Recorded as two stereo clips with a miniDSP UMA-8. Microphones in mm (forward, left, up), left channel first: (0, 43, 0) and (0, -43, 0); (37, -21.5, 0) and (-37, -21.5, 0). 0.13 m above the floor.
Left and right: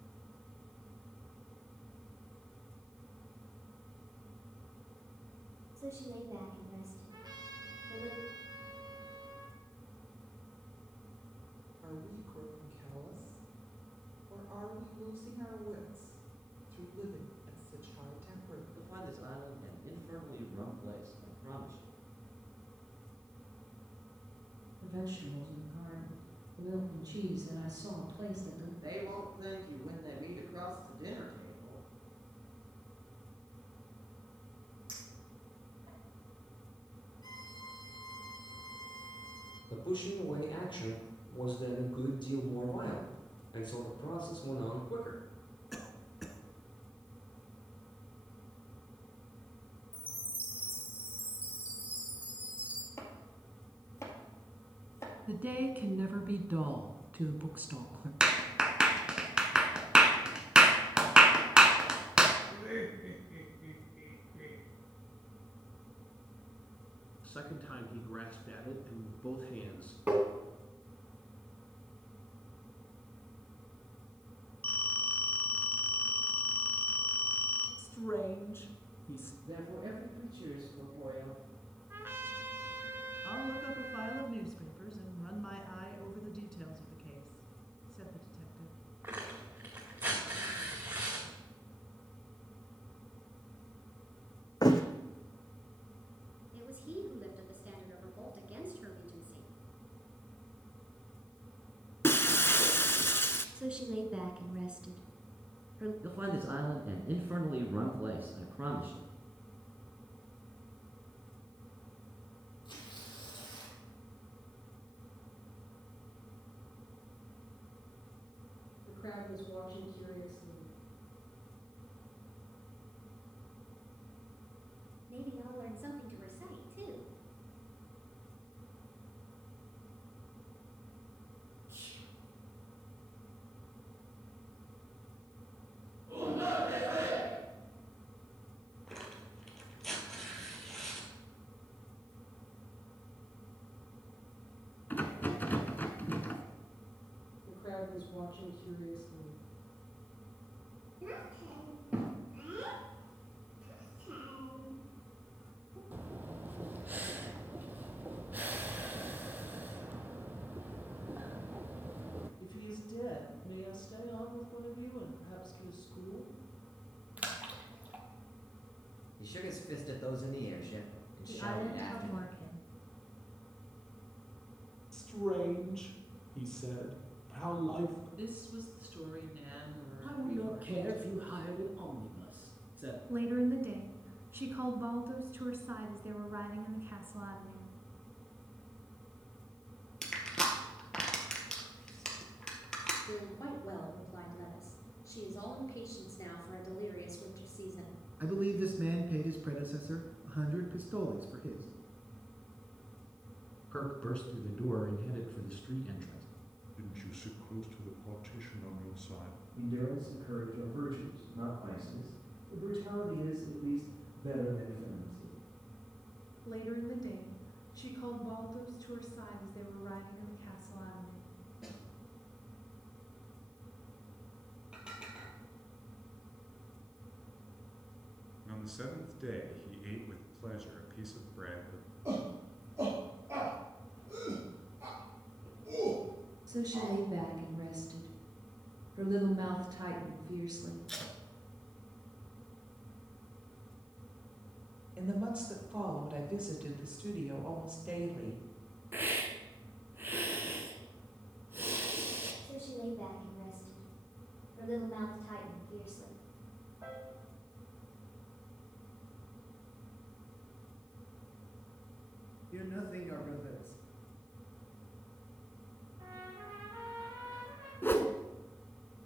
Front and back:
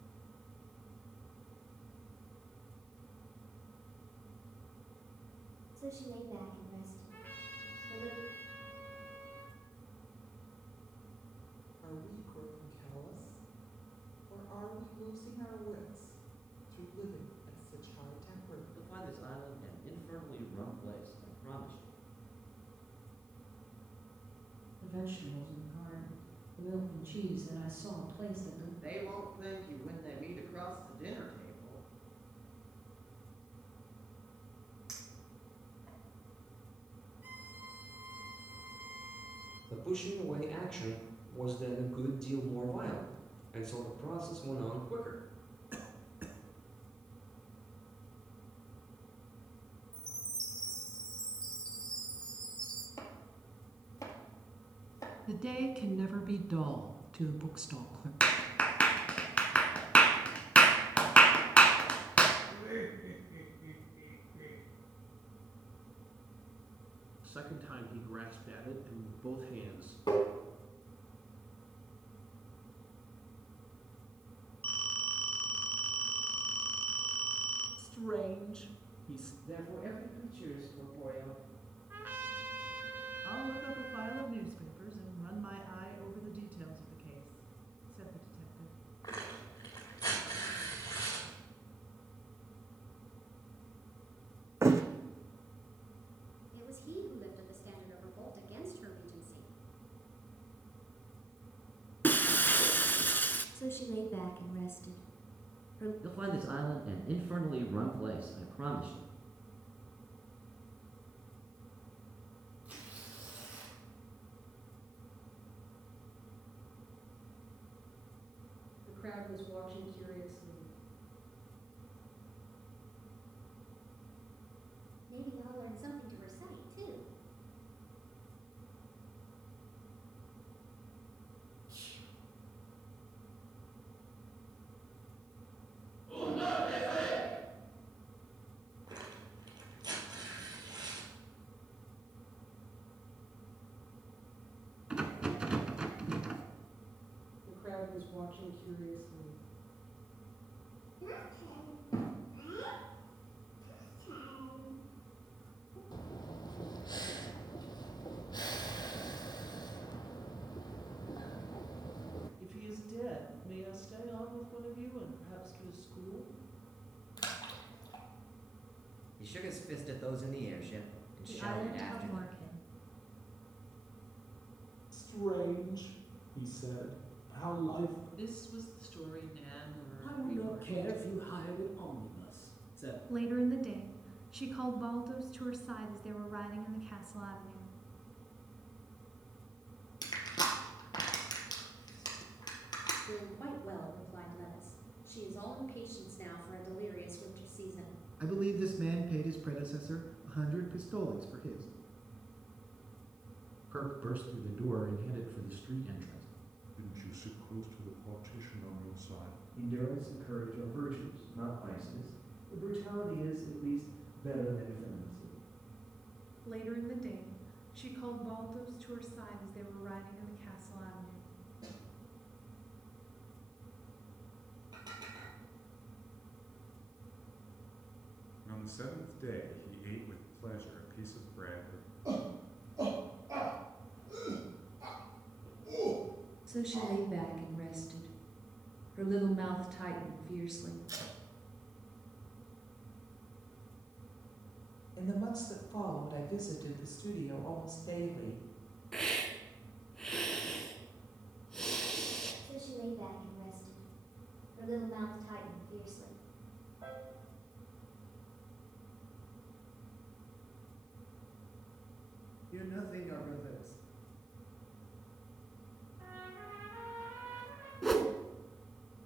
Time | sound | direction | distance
5.8 | a woman speaking | 140° right | 3.5 m
7.1 | a trumpet | 60° right | 1.5 m
11.8 | a woman speaking | 30° right | 4.5 m
18.7 | a man speaking | 55° right | 2 m
24.8 | a woman speaking | 125° right | 3.5 m
28.8 | a woman speaking | 110° right | 2 m
34.9 | a clink | 95° right | 4 m
37.2 | a violin | 120° left | 1.0 m
39.7 | a man speaking | 85° left | 3 m
45.7 | a cough | 175° left | 1.1 m
49.9 | a chime | 55° right | 1.2 m
53.0 | chopping | 40° left | 2 m
55.3 | a woman speaking | 115° right | 1.1 m
58.2 | a clap | 30° right | 1.1 m
62.5 | laughter | 170° right | 1.6 m
67.2 | a man speaking | 140° left | 1.1 m
70.1 | tapping | 20° right | 4 m
74.6 | a phone ringing | 45° left | 1.0 m
77.8 | a man speaking | 70° left | 1.2 m
79.4 | a man speaking | 110° right | 4 m
81.9 | a trumpet | 135° right | 0.9 m
83.2 | a woman speaking | 160° left | 1.1 m
89.0 | tearing paper | 35° right | 4.5 m
94.6 | a thud | 130° left | 1.0 m
96.5 | a woman speaking | 150° right | 1.7 m
102.0 | breaking glass | 45° left | 0.5 m
103.5 | a woman speaking | 20° right | 1.3 m
106.0 | a man speaking | 130° right | 1.2 m
112.7 | tearing paper | 110° left | 2.5 m
118.8 | a woman speaking | 95° left | 2 m
125.1 | a woman speaking | 150° right | 2 m
131.7 | whispering | 145° right | 4.5 m
136.1 | a shout | 70° right | 1.9 m
138.9 | tearing paper | 175° left | 2 m
144.9 | a rattle | 120° left | 0.8 m
147.4 | a woman speaking | 120° left | 3.5 m
151.0 | a child speaking | 20° right | 2.5 m
155.9 | breathing | 20° right | 0.7 m
162.4 | a woman speaking | 100° left | 3 m
167.2 | a splash | 20° right | 1.5 m
169.2 | a man speaking | 95° left | 2 m
171.3 | a woman speaking | 105° left | 1.3 m
174.9 | a man speaking | 10° left | 2.5 m
178.2 | a woman speaking | 50° right | 1.8 m
180.0 | a man speaking | 30° right | 1.4 m
183.1 | a woman speaking | 100° right | 1.2 m
190.0 | crushing | 5° left | 1.8 m
193.1 | a woman speaking | 50° left | 2.5 m
198.2 | a man speaking | 130° right | 1.1 m
203.7 | a man speaking | 150° left | 1.7 m
206.8 | a man speaking | 170° left | 1.8 m
209.5 | a man speaking | 105° right | 4 m
216.4 | a woman speaking | 80° left | 2 m
221.6 | a snare drum | 175° right | 2.5 m
224.7 | dishes clattering | 170° right | 2 m
228.4 | a man speaking | 5° right | 1.5 m
232.1 | a shout | 145° right | 2.5 m
236.5 | a woman speaking | 100° right | 2 m
240.9 | tape being pulled | 175° left | 1.2 m
245.0 | a woman speaking | 15° right | 3.5 m
248.9 | a hiss | 70° right | 1.1 m
252.4 | a woman speaking | 150° left | 5 m
256.8 | a piano | 150° right | 4.5 m
262.5 | a man speaking | 35° left | 2 m
266.0 | a trumpet | 130° right | 4.5 m
267.8 | a whoosh | 85° left | 0.8 m